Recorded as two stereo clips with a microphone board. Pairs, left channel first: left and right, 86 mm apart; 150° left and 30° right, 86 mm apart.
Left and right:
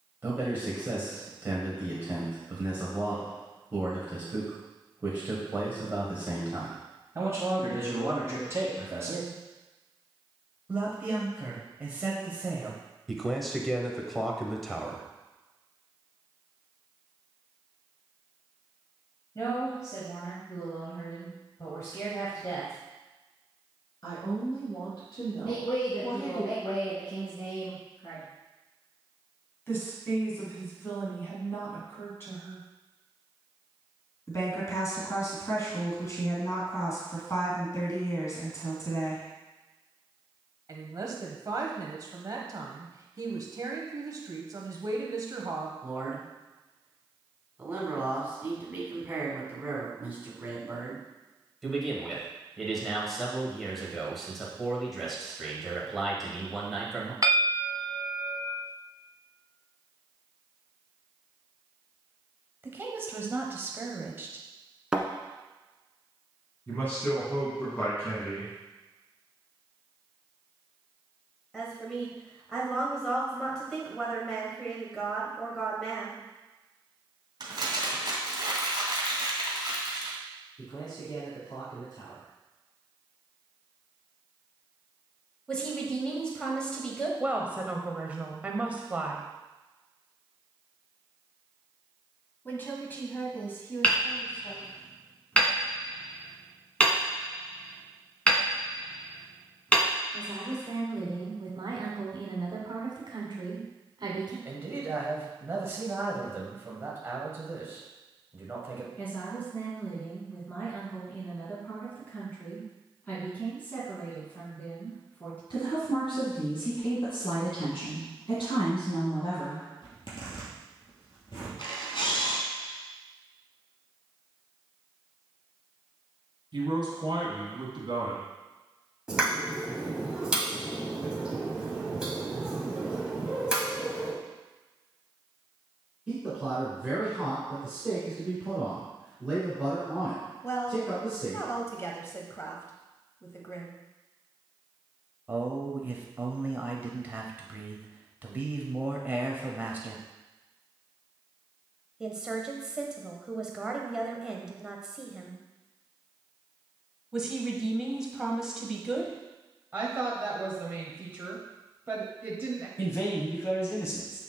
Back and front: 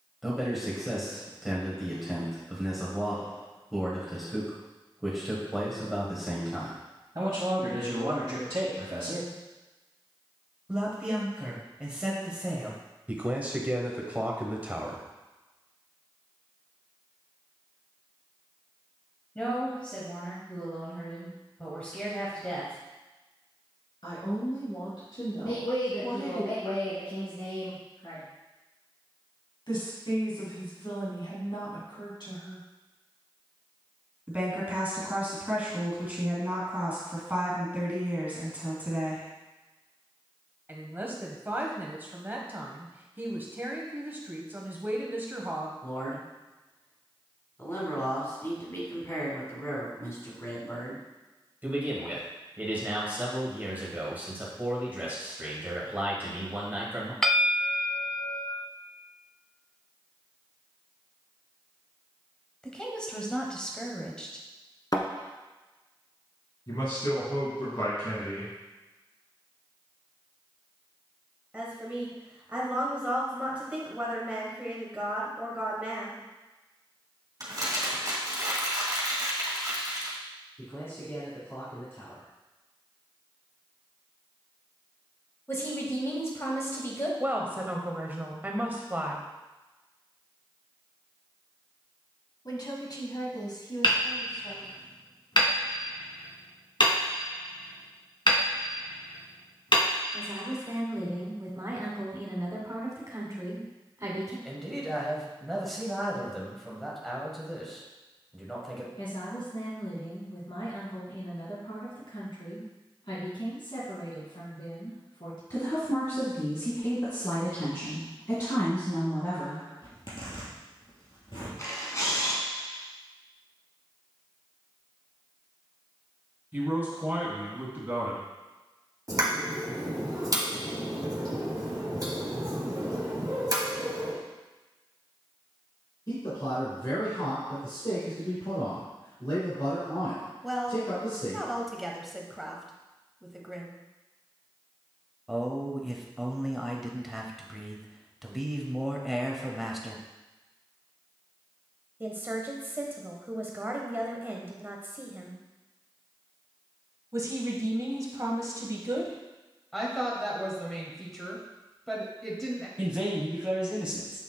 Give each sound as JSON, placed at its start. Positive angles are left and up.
{"t": 0.2, "sound": "a man speaking", "azimuth_deg": -115, "distance_m": 1.6}
{"t": 7.2, "sound": "a man speaking", "azimuth_deg": -45, "distance_m": 1.6}
{"t": 10.7, "sound": "a man speaking", "azimuth_deg": -75, "distance_m": 1.3}
{"t": 13.1, "sound": "a man speaking", "azimuth_deg": 5, "distance_m": 0.9}
{"t": 19.4, "sound": "a woman speaking", "azimuth_deg": 90, "distance_m": 1.4}
{"t": 24.0, "sound": "a woman speaking", "azimuth_deg": 130, "distance_m": 3.0}
{"t": 25.4, "sound": "a woman speaking", "azimuth_deg": 120, "distance_m": 2.5}
{"t": 29.7, "sound": "a woman speaking", "azimuth_deg": 150, "distance_m": 2.5}
{"t": 34.3, "sound": "a woman speaking", "azimuth_deg": 40, "distance_m": 2.5}
{"t": 40.7, "sound": "a woman speaking", "azimuth_deg": -85, "distance_m": 1.2}
{"t": 45.8, "sound": "a man speaking", "azimuth_deg": -155, "distance_m": 2.0}
{"t": 51.6, "sound": "a man speaking", "azimuth_deg": 5, "distance_m": 1.6}
{"t": 57.2, "sound": "a bell", "azimuth_deg": -125, "distance_m": 1.5}
{"t": 62.6, "sound": "a woman speaking", "azimuth_deg": -135, "distance_m": 1.1}
{"t": 64.9, "sound": "a thud", "azimuth_deg": -170, "distance_m": 1.0}
{"t": 66.7, "sound": "a man speaking", "azimuth_deg": 160, "distance_m": 3.0}
{"t": 71.5, "sound": "a woman speaking", "azimuth_deg": 15, "distance_m": 1.3}
{"t": 77.4, "sound": "crumpling", "azimuth_deg": -65, "distance_m": 2.5}
{"t": 80.6, "sound": "a man speaking", "azimuth_deg": 95, "distance_m": 2.5}
{"t": 85.5, "sound": "a woman speaking", "azimuth_deg": 160, "distance_m": 1.4}
{"t": 87.2, "sound": "a woman speaking", "azimuth_deg": -45, "distance_m": 0.9}
{"t": 92.5, "sound": "a woman speaking", "azimuth_deg": 150, "distance_m": 1.5}
{"t": 93.8, "sound": "hammering", "azimuth_deg": 165, "distance_m": 2.5}
{"t": 100.1, "sound": "a woman speaking", "azimuth_deg": -80, "distance_m": 2.0}
{"t": 104.5, "sound": "a man speaking", "azimuth_deg": -125, "distance_m": 1.6}
{"t": 109.0, "sound": "a woman speaking", "azimuth_deg": 155, "distance_m": 3.0}
{"t": 115.5, "sound": "a woman speaking", "azimuth_deg": 115, "distance_m": 2.0}
{"t": 119.8, "sound": "a zipper", "azimuth_deg": 120, "distance_m": 3.0}
{"t": 121.6, "sound": "a camera shutter", "azimuth_deg": 100, "distance_m": 1.3}
{"t": 126.5, "sound": "a man speaking", "azimuth_deg": -95, "distance_m": 2.0}
{"t": 129.1, "sound": "a pop", "azimuth_deg": -10, "distance_m": 1.5}
{"t": 136.1, "sound": "a man speaking", "azimuth_deg": 180, "distance_m": 3.0}
{"t": 140.4, "sound": "a woman speaking", "azimuth_deg": 60, "distance_m": 1.0}
{"t": 145.3, "sound": "a man speaking", "azimuth_deg": -115, "distance_m": 1.0}
{"t": 152.0, "sound": "a woman speaking", "azimuth_deg": -20, "distance_m": 1.0}
{"t": 157.1, "sound": "a woman speaking", "azimuth_deg": -10, "distance_m": 1.1}
{"t": 159.7, "sound": "a woman speaking", "azimuth_deg": -125, "distance_m": 1.1}
{"t": 162.8, "sound": "a man speaking", "azimuth_deg": 45, "distance_m": 1.4}